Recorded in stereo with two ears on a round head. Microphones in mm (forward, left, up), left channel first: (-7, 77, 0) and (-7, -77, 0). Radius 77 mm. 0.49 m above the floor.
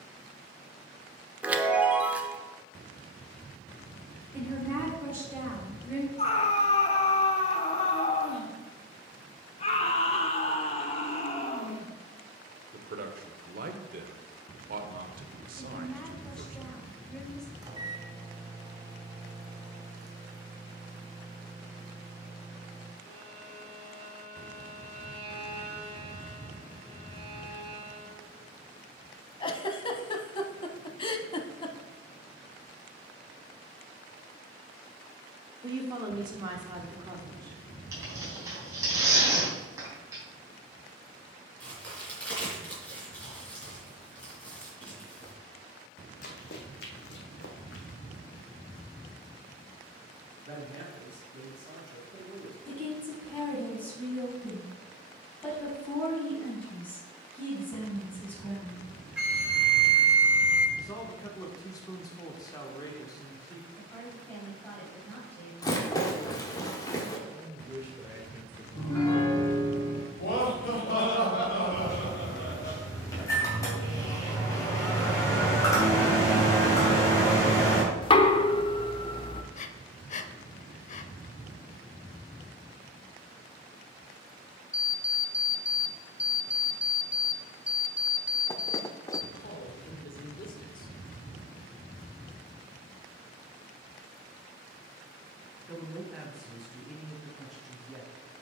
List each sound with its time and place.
1.4 s a chime: 10° right (ahead or behind), 0.8 m
4.3 s a woman speaking: 15° right (ahead or behind), 1.6 m
6.2 s a scream: 35° left (ahead or behind), 1.3 m
12.7 s a man speaking: 55° right (ahead or behind), 1.2 m
15.6 s a woman speaking: 5° left (ahead or behind), 1.3 m
17.6 s a microwave: 20° right (ahead or behind), 0.9 m
23.0 s a violin: 40° right (ahead or behind), 4 m
29.4 s a giggle: 30° left (ahead or behind), 0.9 m
35.6 s a woman speaking: 25° right (ahead or behind), 1.4 m
37.9 s tearing paper: 15° right (ahead or behind), 3.5 m
41.6 s a crack: 10° left (ahead or behind), 4.5 m
46.2 s running footsteps: 45° left (ahead or behind), 1.7 m; by 47.9 s 75° left (ahead or behind), 1.9 m
50.5 s a man speaking: 35° right (ahead or behind), 4 m
52.6 s a woman speaking: 10° left (ahead or behind), 4 m
59.2 s a flute: 5° right (ahead or behind), 1.4 m
60.8 s a man speaking: 20° left (ahead or behind), 1.5 m
63.8 s a woman speaking: 10° left (ahead or behind), 3 m
65.6 s a rattle: 20° left (ahead or behind), 1.5 m
67.3 s a man speaking: 15° right (ahead or behind), 1.9 m
68.7 s a piano: 10° left (ahead or behind), 3.5 m
70.1 s laughter: 65° left (ahead or behind), 3.5 m
71.7 s a microwave: 20° left (ahead or behind), 2.5 m
78.0 s knocking: 30° left (ahead or behind), 0.7 m
79.5 s breathing: 45° left (ahead or behind), 0.7 m
84.7 s an alarm clock: 20° left (ahead or behind), 0.6 m
89.3 s a man speaking: 55° left (ahead or behind), 1.2 m
95.7 s a man speaking: centre (ahead or behind), 3.5 m